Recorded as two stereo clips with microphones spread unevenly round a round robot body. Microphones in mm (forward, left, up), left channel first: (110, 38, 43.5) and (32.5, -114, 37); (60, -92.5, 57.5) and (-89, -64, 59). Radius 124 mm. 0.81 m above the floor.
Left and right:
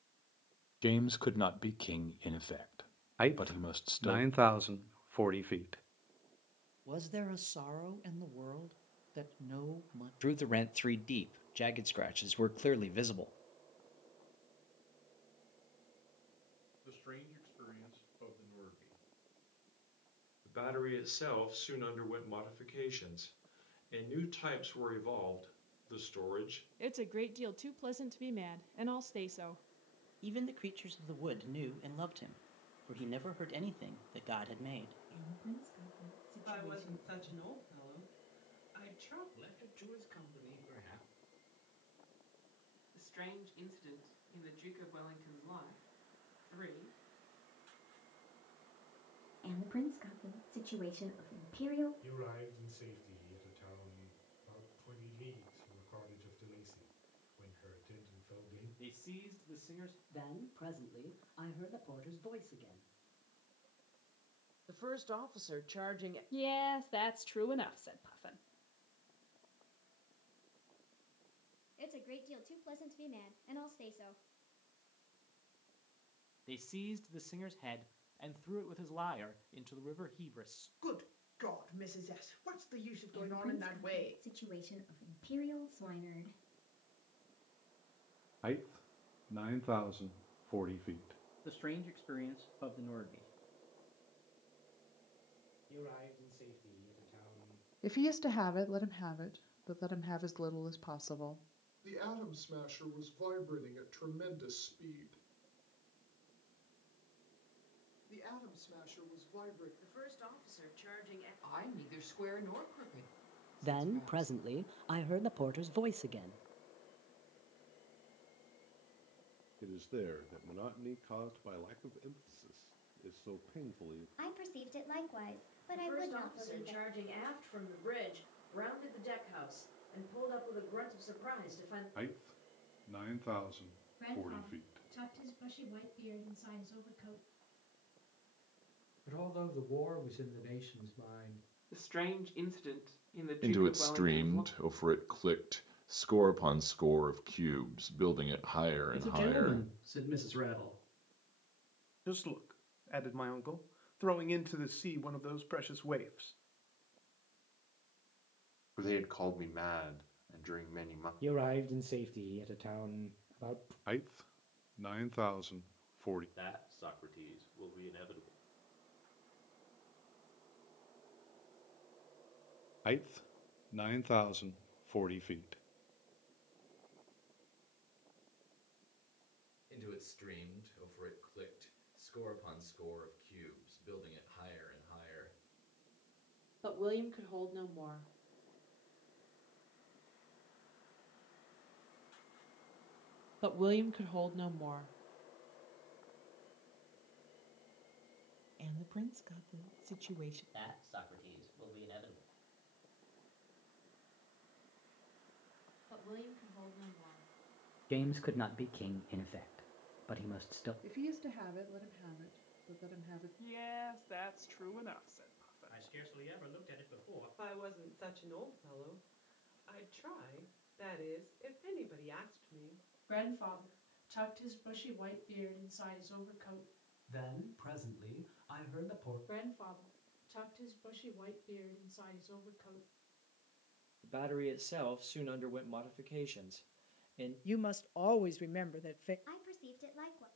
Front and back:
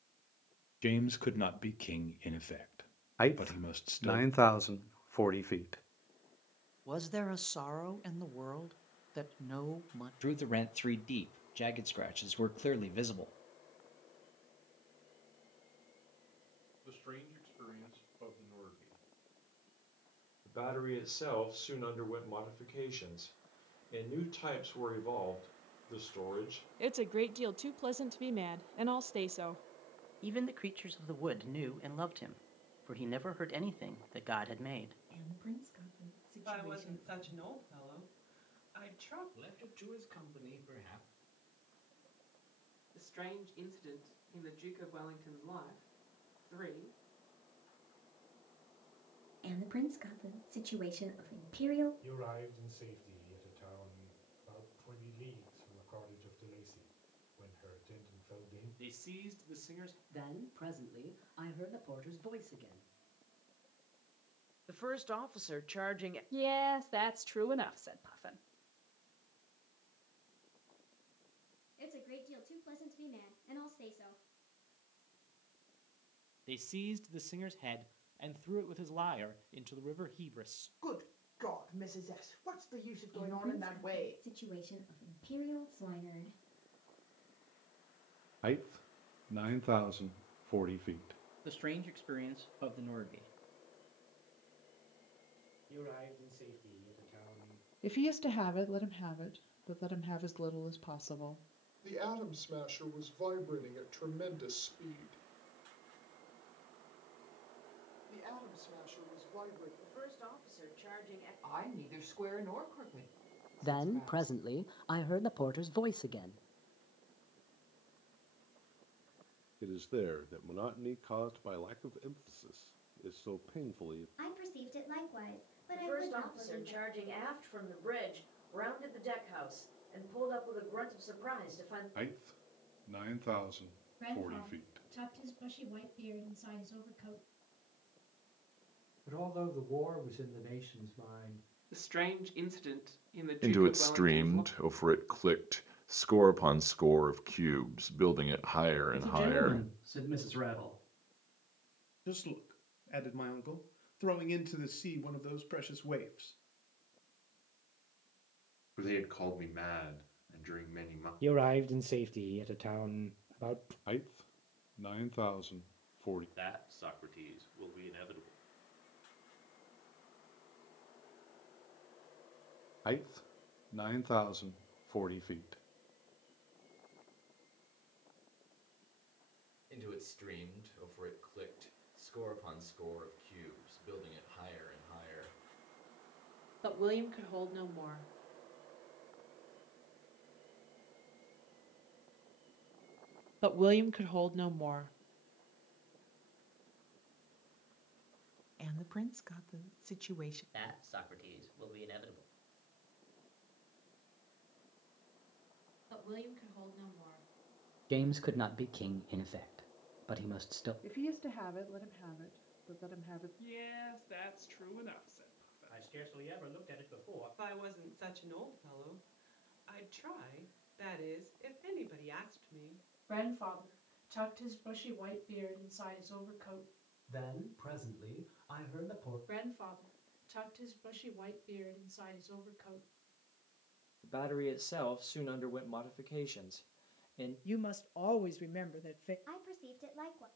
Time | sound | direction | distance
0.8 | a man speaking | straight ahead | 0.7 m
3.2 | a man speaking | 60° right | 0.6 m
6.9 | a woman speaking | 95° right | 0.9 m
10.2 | a man speaking | 20° left | 0.7 m
16.8 | a man speaking | 105° left | 4 m
20.4 | a man speaking | 60° left | 2.5 m
26.8 | a woman speaking | 150° right | 0.6 m
30.2 | a man speaking | 115° right | 1.1 m
35.1 | a woman speaking | 120° left | 4.5 m
36.5 | a woman speaking | 105° left | 6 m
39.3 | a man speaking | 115° left | 4 m
42.9 | a woman speaking | 80° left | 5 m
49.4 | a woman speaking | 145° left | 2 m
52.0 | a man speaking | 95° left | 5.5 m
58.8 | a man speaking | 145° left | 2.0 m
60.1 | a man speaking | 130° left | 2.5 m
64.7 | a woman speaking | 115° right | 0.9 m
66.3 | a woman speaking | 115° left | 0.7 m
71.8 | a woman speaking | 20° left | 1.6 m
76.5 | a man speaking | 150° left | 0.7 m
80.8 | a woman speaking | 65° left | 2.5 m
83.1 | a woman speaking | 50° left | 2.5 m
88.4 | a man speaking | 165° left | 0.7 m
91.5 | a man speaking | 140° left | 0.7 m
95.7 | a man speaking | 125° left | 3 m
97.8 | a woman speaking | straight ahead | 0.9 m
101.8 | a woman speaking | 145° right | 2.5 m
108.1 | a woman speaking | 110° left | 2 m
109.8 | a woman speaking | 70° left | 2.5 m
111.4 | a woman speaking | 90° left | 2.5 m
113.6 | a man speaking | 70° right | 0.5 m
119.6 | a man speaking | 145° right | 0.6 m
124.2 | a woman speaking | 20° left | 2 m
125.7 | a woman speaking | 100° left | 4 m
131.9 | a man speaking | 150° left | 1.3 m
134.0 | a woman speaking | 110° left | 6 m
139.1 | a man speaking | 95° left | 3 m
141.7 | a woman speaking | 150° left | 1.8 m
143.4 | a man speaking | 140° right | 0.6 m
148.9 | a man speaking | 95° left | 5.5 m
152.1 | a man speaking | 15° right | 1.6 m
158.8 | a man speaking | 5° right | 1.5 m
161.2 | a man speaking | 165° right | 0.6 m
163.9 | a man speaking | 30° right | 0.6 m
166.4 | a man speaking | 135° left | 1.7 m
172.8 | a man speaking | 40° left | 0.6 m
179.7 | a man speaking | 115° left | 4 m
186.6 | a woman speaking | 170° left | 1.9 m
193.4 | a woman speaking | 165° right | 0.7 m
198.6 | a woman speaking | 95° right | 1.0 m
200.5 | a man speaking | 175° left | 2 m
205.9 | a woman speaking | 140° left | 3 m
207.9 | a man speaking | 135° left | 0.6 m
210.8 | a woman speaking | 90° right | 1.3 m
213.4 | a woman speaking | 15° right | 1.7 m
215.7 | a man speaking | 90° left | 3 m
217.4 | a woman speaking | 145° left | 2.5 m
223.1 | a woman speaking | 85° left | 5.5 m
227.1 | a man speaking | 70° left | 4.5 m
229.3 | a woman speaking | 135° left | 2.5 m
234.0 | a man speaking | 70° right | 1.0 m
237.4 | a woman speaking | 20° left | 0.6 m
239.3 | a woman speaking | 80° left | 1.7 m